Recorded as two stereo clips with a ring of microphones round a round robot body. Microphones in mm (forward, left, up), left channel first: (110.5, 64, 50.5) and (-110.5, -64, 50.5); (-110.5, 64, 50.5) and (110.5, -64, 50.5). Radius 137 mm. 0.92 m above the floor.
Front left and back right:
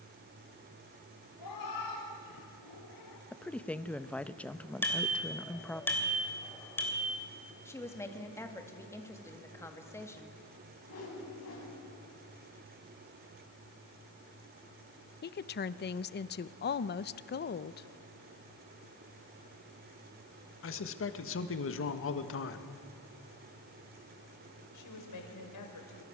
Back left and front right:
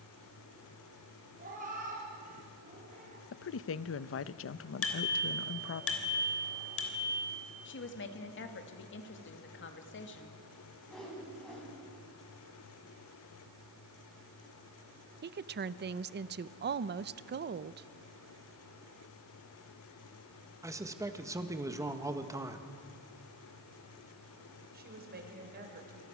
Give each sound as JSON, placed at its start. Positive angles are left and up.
{"t": 1.4, "sound": "a cat meowing", "azimuth_deg": 30, "distance_m": 5.0}
{"t": 3.3, "sound": "a woman speaking", "azimuth_deg": 115, "distance_m": 0.6}
{"t": 4.8, "sound": "a bicycle bell", "azimuth_deg": 110, "distance_m": 3.0}
{"t": 7.7, "sound": "a woman speaking", "azimuth_deg": 110, "distance_m": 2.0}
{"t": 10.8, "sound": "a whoosh", "azimuth_deg": 60, "distance_m": 8.0}
{"t": 15.2, "sound": "a woman speaking", "azimuth_deg": 0, "distance_m": 0.6}
{"t": 20.6, "sound": "a man speaking", "azimuth_deg": 45, "distance_m": 1.4}
{"t": 24.7, "sound": "a woman speaking", "azimuth_deg": 25, "distance_m": 4.0}